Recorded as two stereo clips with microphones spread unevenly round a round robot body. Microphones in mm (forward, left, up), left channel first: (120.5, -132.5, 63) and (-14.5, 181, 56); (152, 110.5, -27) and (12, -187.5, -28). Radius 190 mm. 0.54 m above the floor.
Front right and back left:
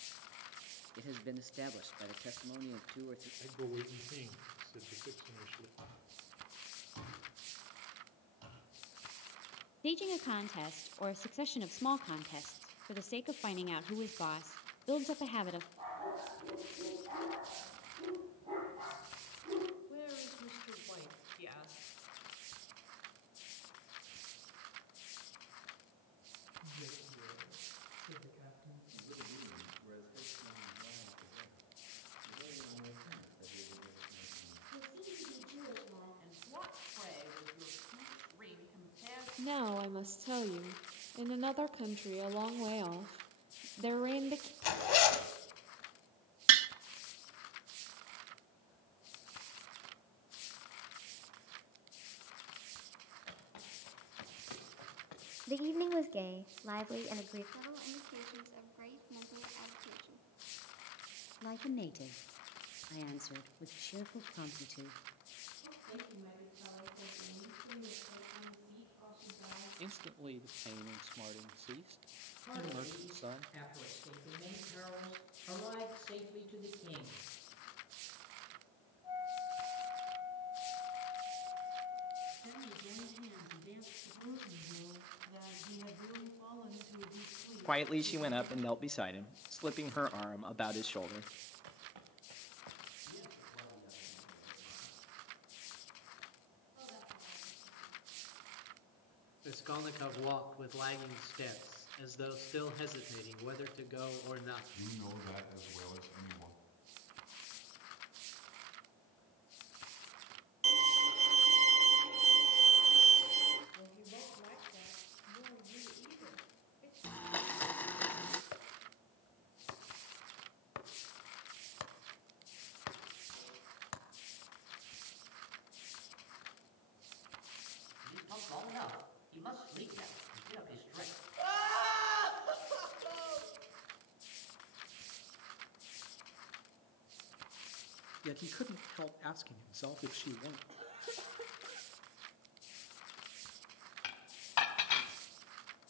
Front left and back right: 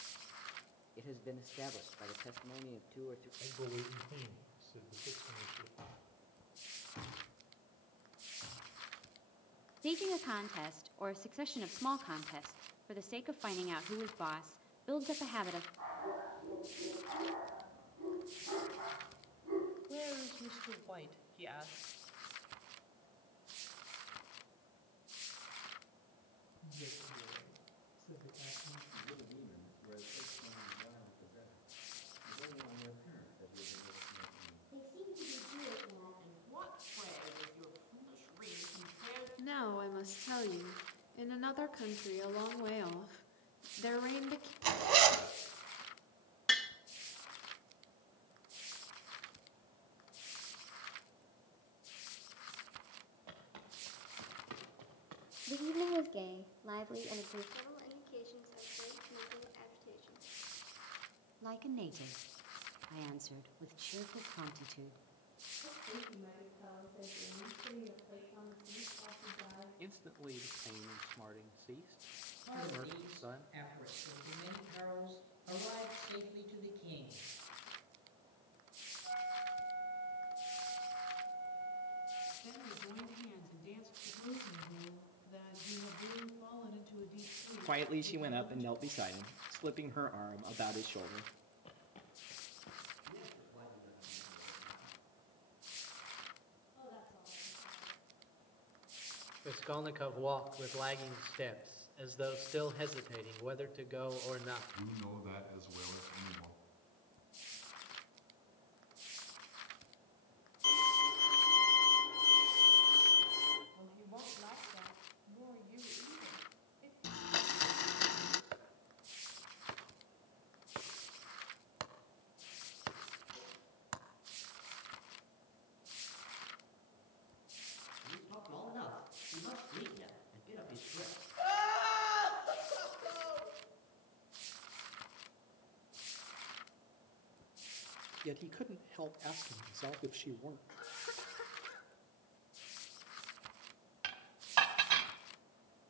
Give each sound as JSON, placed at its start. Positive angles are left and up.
{"t": 1.0, "sound": "a man speaking", "azimuth_deg": 145, "distance_m": 0.8}
{"t": 3.4, "sound": "a man speaking", "azimuth_deg": 175, "distance_m": 1.9}
{"t": 5.8, "sound": "an alarm clock", "azimuth_deg": 150, "distance_m": 8.5}
{"t": 9.8, "sound": "a woman speaking", "azimuth_deg": -35, "distance_m": 0.7}
{"t": 15.8, "sound": "a dog barking", "azimuth_deg": -170, "distance_m": 8.0}
{"t": 19.9, "sound": "a woman speaking", "azimuth_deg": -25, "distance_m": 3.5}
{"t": 26.6, "sound": "a woman speaking", "azimuth_deg": 100, "distance_m": 6.0}
{"t": 28.9, "sound": "a man speaking", "azimuth_deg": 100, "distance_m": 6.5}
{"t": 34.7, "sound": "a woman speaking", "azimuth_deg": 165, "distance_m": 8.0}
{"t": 36.2, "sound": "a woman speaking", "azimuth_deg": -160, "distance_m": 4.0}
{"t": 39.4, "sound": "a woman speaking", "azimuth_deg": 50, "distance_m": 1.1}
{"t": 44.6, "sound": "a zipper", "azimuth_deg": -95, "distance_m": 1.5}
{"t": 46.5, "sound": "tapping", "azimuth_deg": 155, "distance_m": 0.6}
{"t": 53.3, "sound": "footsteps", "azimuth_deg": -105, "distance_m": 5.0}
{"t": 55.5, "sound": "a woman speaking", "azimuth_deg": -175, "distance_m": 0.8}
{"t": 57.5, "sound": "a woman speaking", "azimuth_deg": 110, "distance_m": 1.7}
{"t": 61.4, "sound": "a woman speaking", "azimuth_deg": -115, "distance_m": 0.9}
{"t": 65.6, "sound": "a woman speaking", "azimuth_deg": 160, "distance_m": 8.5}
{"t": 69.8, "sound": "a man speaking", "azimuth_deg": 165, "distance_m": 0.8}
{"t": 72.5, "sound": "a man speaking", "azimuth_deg": -155, "distance_m": 7.5}
{"t": 79.0, "sound": "a flute", "azimuth_deg": -60, "distance_m": 2.0}
{"t": 82.4, "sound": "a woman speaking", "azimuth_deg": 55, "distance_m": 5.5}
{"t": 84.0, "sound": "a woman speaking", "azimuth_deg": 85, "distance_m": 5.0}
{"t": 87.7, "sound": "a man speaking", "azimuth_deg": -155, "distance_m": 0.6}
{"t": 91.7, "sound": "footsteps", "azimuth_deg": 140, "distance_m": 3.5}
{"t": 93.0, "sound": "a man speaking", "azimuth_deg": -100, "distance_m": 7.0}
{"t": 96.8, "sound": "a woman speaking", "azimuth_deg": 145, "distance_m": 7.5}
{"t": 99.5, "sound": "a man speaking", "azimuth_deg": -30, "distance_m": 2.0}
{"t": 104.7, "sound": "a man speaking", "azimuth_deg": -95, "distance_m": 4.5}
{"t": 110.6, "sound": "a violin", "azimuth_deg": 125, "distance_m": 1.0}
{"t": 113.8, "sound": "a woman speaking", "azimuth_deg": -135, "distance_m": 3.0}
{"t": 117.0, "sound": "a blender", "azimuth_deg": 20, "distance_m": 0.8}
{"t": 118.5, "sound": "chopping", "azimuth_deg": -100, "distance_m": 1.2}
{"t": 123.3, "sound": "a snare drum", "azimuth_deg": 155, "distance_m": 7.5}
{"t": 128.0, "sound": "a man speaking", "azimuth_deg": 135, "distance_m": 6.5}
{"t": 131.4, "sound": "crying", "azimuth_deg": 95, "distance_m": 3.5}
{"t": 138.2, "sound": "a man speaking", "azimuth_deg": -65, "distance_m": 1.1}
{"t": 140.7, "sound": "a cough", "azimuth_deg": 45, "distance_m": 2.0}
{"t": 144.0, "sound": "dishes clattering", "azimuth_deg": -100, "distance_m": 1.5}